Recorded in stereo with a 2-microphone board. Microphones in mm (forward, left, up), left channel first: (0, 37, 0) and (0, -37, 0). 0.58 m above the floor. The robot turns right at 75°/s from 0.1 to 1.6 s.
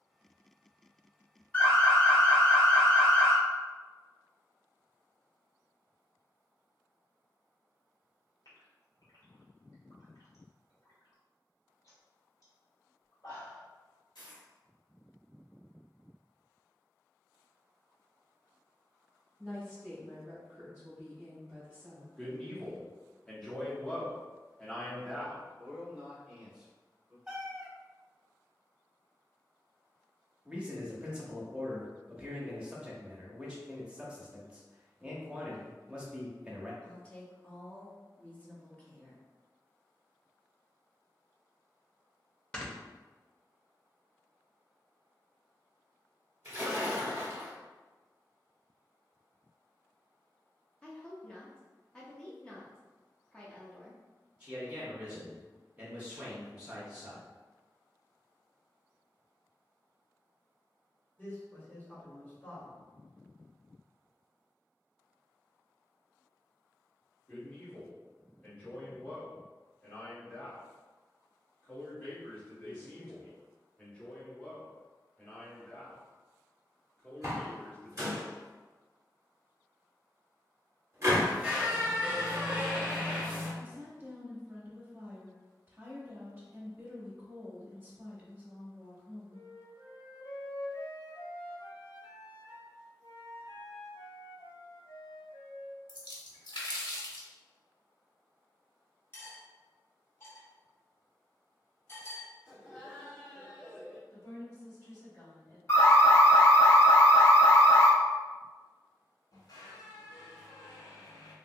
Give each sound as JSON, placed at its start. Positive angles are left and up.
{"t": 1.5, "sound": "an alarm", "side_deg": 20, "distance_m": 1.4}
{"t": 8.4, "sound": "a gasp", "side_deg": 50, "distance_m": 1.6}
{"t": 14.2, "sound": "a dropped coin", "side_deg": 85, "distance_m": 1.4}
{"t": 19.4, "sound": "a woman speaking", "side_deg": -20, "distance_m": 1.8}
{"t": 22.2, "sound": "a man speaking", "side_deg": 5, "distance_m": 0.8}
{"t": 25.6, "sound": "a man speaking", "side_deg": -10, "distance_m": 1.3}
{"t": 27.3, "sound": "a cat meowing", "side_deg": -10, "distance_m": 0.6}
{"t": 30.4, "sound": "a man speaking", "side_deg": -15, "distance_m": 0.7}
{"t": 36.8, "sound": "a woman speaking", "side_deg": 20, "distance_m": 0.9}
{"t": 42.5, "sound": "snoring", "side_deg": 15, "distance_m": 0.7}
{"t": 46.5, "sound": "a splash", "side_deg": -30, "distance_m": 1.7}
{"t": 50.8, "sound": "a woman speaking", "side_deg": 15, "distance_m": 0.7}
{"t": 54.4, "sound": "a man speaking", "side_deg": -15, "distance_m": 1.0}
{"t": 61.2, "sound": "a man speaking", "side_deg": 25, "distance_m": 1.9}
{"t": 67.3, "sound": "a man speaking", "side_deg": 20, "distance_m": 1.6}
{"t": 72.6, "sound": "a man speaking", "side_deg": 15, "distance_m": 0.9}
{"t": 77.2, "sound": "a door slam", "side_deg": -35, "distance_m": 1.5}
{"t": 81.2, "sound": "a squeak", "side_deg": -20, "distance_m": 1.0}
{"t": 83.6, "sound": "a woman speaking", "side_deg": -25, "distance_m": 0.8}
{"t": 89.3, "sound": "a flute", "side_deg": 70, "distance_m": 0.7}
{"t": 95.9, "sound": "a splash", "side_deg": 70, "distance_m": 0.8}
{"t": 99.1, "sound": "cutlery clinking", "side_deg": 35, "distance_m": 0.8}
{"t": 102.5, "sound": "laughter", "side_deg": 15, "distance_m": 1.3}
{"t": 104.1, "sound": "a woman speaking", "side_deg": 40, "distance_m": 1.7}
{"t": 105.7, "sound": "an alarm", "side_deg": 40, "distance_m": 1.3}
{"t": 109.3, "sound": "a squeak", "side_deg": 65, "distance_m": 1.0}